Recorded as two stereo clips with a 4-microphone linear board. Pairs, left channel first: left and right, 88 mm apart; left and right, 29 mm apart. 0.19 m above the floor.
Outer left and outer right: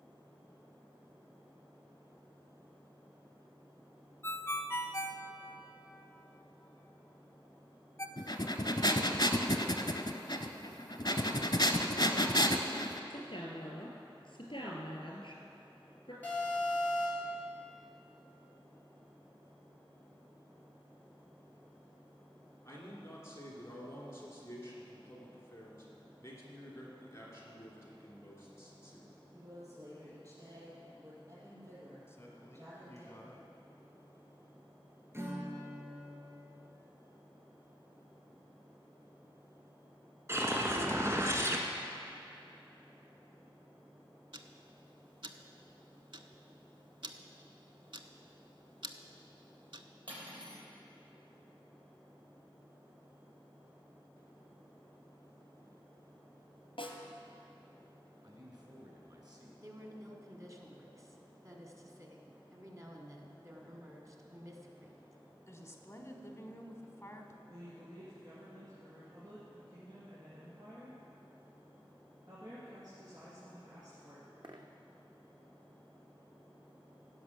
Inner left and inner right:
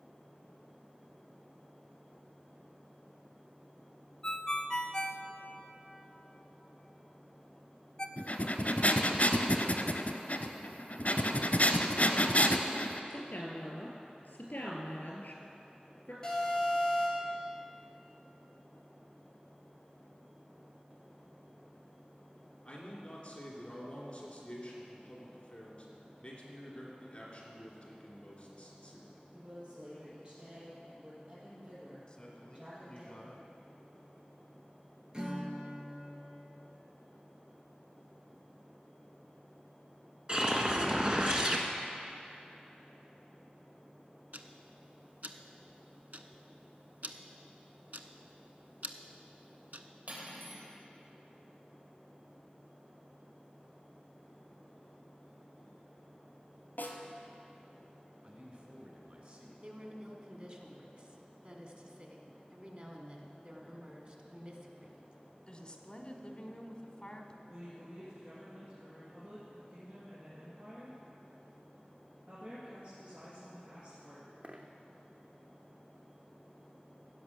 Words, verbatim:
I need not say that our long association in public affairs makes me regret the action we have taken most sincerely. Votes later each day with Evan Rivers. Certainly, you got it. They were in ill-conditioned bricks. That is to say, every now and then there emerged a miscreant. There's a splendid living room with a fireplace. Do you believe government, a republic, a kingdom, and an empire? Albert Camus presides on the passport.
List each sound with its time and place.
4.2 s a ringtone: 25° left (ahead or behind), 0.6 m
8.2 s breathing: 55° left (ahead or behind), 0.7 m
13.1 s a woman speaking: 60° left (ahead or behind), 3 m
16.2 s an alarm: 15° left (ahead or behind), 3.5 m
22.6 s a man speaking: 30° left (ahead or behind), 3 m
29.3 s a woman speaking: 40° right (ahead or behind), 4.5 m
32.1 s a man speaking: 25° left (ahead or behind), 1.4 m
35.1 s a guitar: 30° right (ahead or behind), 1.7 m
40.3 s a whoosh: 30° right (ahead or behind), 1.2 m
44.3 s ticking: 60° right (ahead or behind), 0.6 m
50.1 s cutlery clinking: 65° right (ahead or behind), 3 m
56.8 s a snare drum: 75° left (ahead or behind), 1.3 m
58.2 s a man speaking: 45° right (ahead or behind), 2.5 m
59.6 s a woman speaking: 40° right (ahead or behind), 1.5 m
65.5 s a woman speaking: 30° left (ahead or behind), 1.1 m
67.5 s a woman speaking: 50° right (ahead or behind), 2.5 m
74.4 s a dropped coin: 60° right (ahead or behind), 1.0 m